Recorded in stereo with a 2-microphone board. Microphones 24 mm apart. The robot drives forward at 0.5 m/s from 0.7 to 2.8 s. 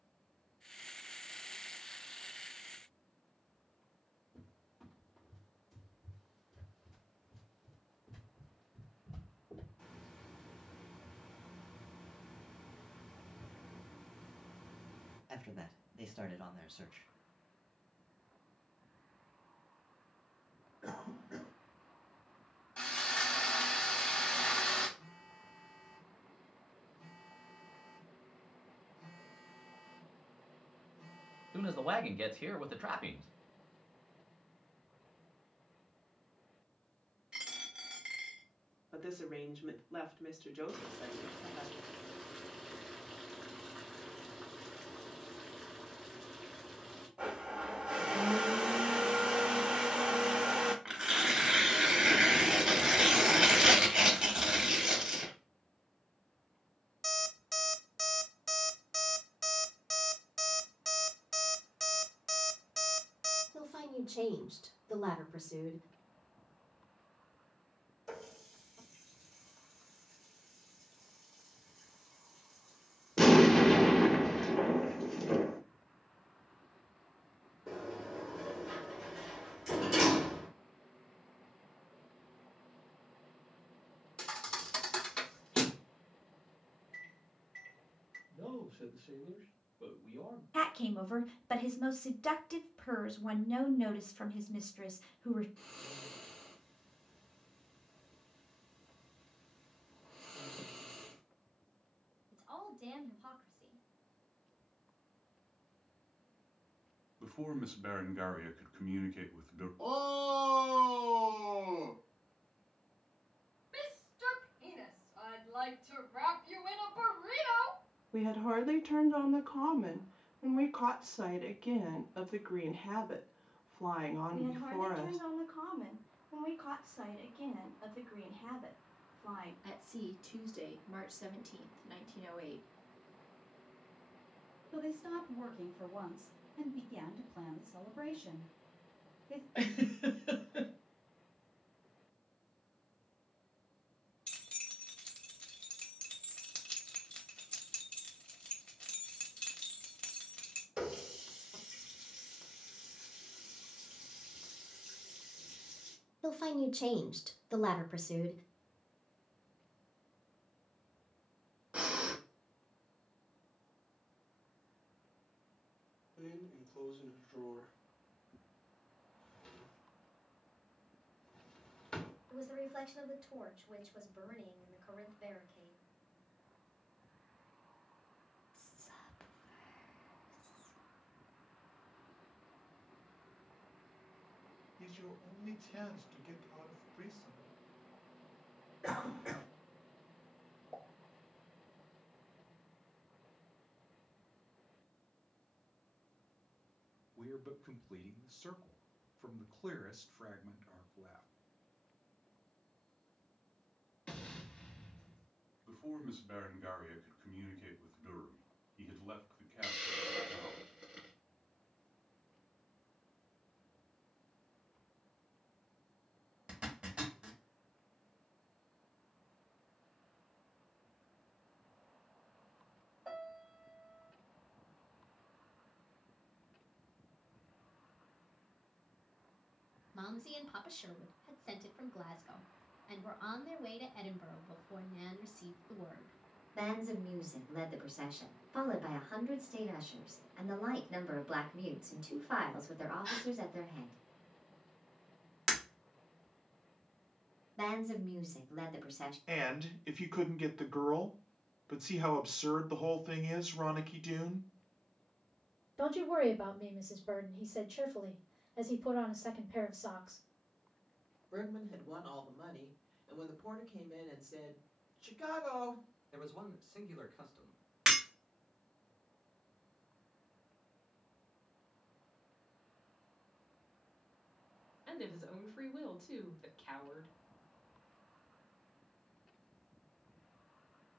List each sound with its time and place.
4.3 s a cupboard door: 5° left (ahead or behind), 1.3 m
9.8 s a hiss: 35° left (ahead or behind), 1.6 m
15.3 s a man speaking: 30° right (ahead or behind), 0.6 m
20.8 s a cough: 30° right (ahead or behind), 0.9 m
22.8 s sawing: 60° left (ahead or behind), 0.8 m
25.0 s a phone buzzing: 40° left (ahead or behind), 1.6 m
31.5 s a man speaking: 55° right (ahead or behind), 0.5 m
37.3 s a dropped coin: 40° right (ahead or behind), 0.9 m
38.9 s a woman speaking: 5° right (ahead or behind), 1.0 m
40.7 s boiling: 5° right (ahead or behind), 0.8 m
47.2 s a blender: 50° right (ahead or behind), 0.5 m
50.9 s tearing paper: 35° right (ahead or behind), 0.7 m
57.0 s an alarm clock: 15° left (ahead or behind), 0.5 m
63.5 s a woman speaking: 15° right (ahead or behind), 2 m
68.1 s a running tap: 10° left (ahead or behind), 1.4 m
73.2 s an explosion: 20° left (ahead or behind), 0.5 m
77.7 s a sliding door: 10° right (ahead or behind), 1.7 m
84.2 s a thud: 35° left (ahead or behind), 0.6 m
86.9 s a microwave: 25° right (ahead or behind), 1.1 m
88.3 s a man speaking: 35° right (ahead or behind), 1.5 m
90.5 s a woman speaking: 45° left (ahead or behind), 0.7 m
95.6 s snoring: 30° left (ahead or behind), 1.0 m
102.3 s a woman speaking: 40° right (ahead or behind), 0.8 m
107.2 s a man speaking: 40° right (ahead or behind), 0.5 m
109.8 s a shout: 45° right (ahead or behind), 1.7 m
113.7 s a shout: 15° right (ahead or behind), 2.5 m
118.1 s a woman speaking: 30° right (ahead or behind), 0.8 m
124.3 s a woman speaking: 30° right (ahead or behind), 1.6 m
129.6 s a woman speaking: 15° right (ahead or behind), 0.9 m
134.7 s a woman speaking: 60° right (ahead or behind), 1.0 m
139.6 s a giggle: 50° left (ahead or behind), 0.7 m
144.3 s keys jangling: 55° left (ahead or behind), 0.6 m
150.8 s a running tap: 45° right (ahead or behind), 1.1 m
156.2 s a woman speaking: 40° left (ahead or behind), 0.5 m
161.7 s breathing: 65° right (ahead or behind), 0.5 m
166.2 s a drawer: 40° left (ahead or behind), 0.7 m
172.3 s a woman speaking: 20° right (ahead or behind), 2 m
178.5 s whispering: 45° left (ahead or behind), 0.6 m
184.8 s a man speaking: 20° left (ahead or behind), 0.8 m
188.8 s a cough: 15° right (ahead or behind), 2 m
190.7 s a pop: 35° left (ahead or behind), 1.1 m
197.2 s a man speaking: centre (ahead or behind), 0.7 m
204.1 s an explosion: 60° left (ahead or behind), 0.7 m
205.7 s a man speaking: 35° right (ahead or behind), 2 m
209.6 s a hiss: 60° right (ahead or behind), 1.5 m
216.5 s a zipper: 55° right (ahead or behind), 1.2 m
223.1 s a piano: 25° right (ahead or behind), 1.8 m
229.9 s a woman speaking: 30° left (ahead or behind), 0.5 m
236.6 s a woman speaking: 30° right (ahead or behind), 1.6 m
243.0 s a gasp: 20° left (ahead or behind), 1.1 m
245.5 s breaking glass: 10° right (ahead or behind), 1.2 m
247.6 s a woman speaking: 5° left (ahead or behind), 1.0 m
249.3 s a man speaking: 25° right (ahead or behind), 0.7 m
255.8 s a woman speaking: 10° right (ahead or behind), 2 m
261.3 s a woman speaking: 15° right (ahead or behind), 1.5 m
266.1 s a man speaking: 20° right (ahead or behind), 2 m
267.9 s breaking glass: 20° right (ahead or behind), 1.6 m
274.9 s a woman speaking: 20° left (ahead or behind), 1.1 m